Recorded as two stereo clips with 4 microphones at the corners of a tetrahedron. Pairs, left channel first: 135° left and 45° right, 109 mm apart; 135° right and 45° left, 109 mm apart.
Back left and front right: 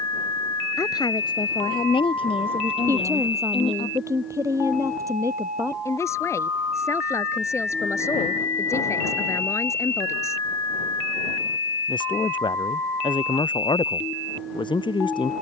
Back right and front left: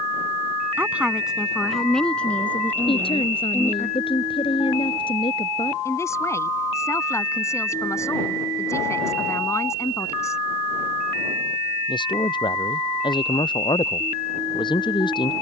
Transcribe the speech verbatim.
Our pirates, therefore, had many canoes of the Indians. He turns on me, looking pity enough to make a butt. In this way, self-love conceals from us all the defects of our minds and bodies. The storage battery, as a commercial article, was introduced into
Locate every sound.
0.8 s a woman speaking: 110° left; by 3.9 s 160° left
2.9 s a woman speaking: 105° right
5.8 s a man speaking: straight behind
11.9 s a man speaking: straight behind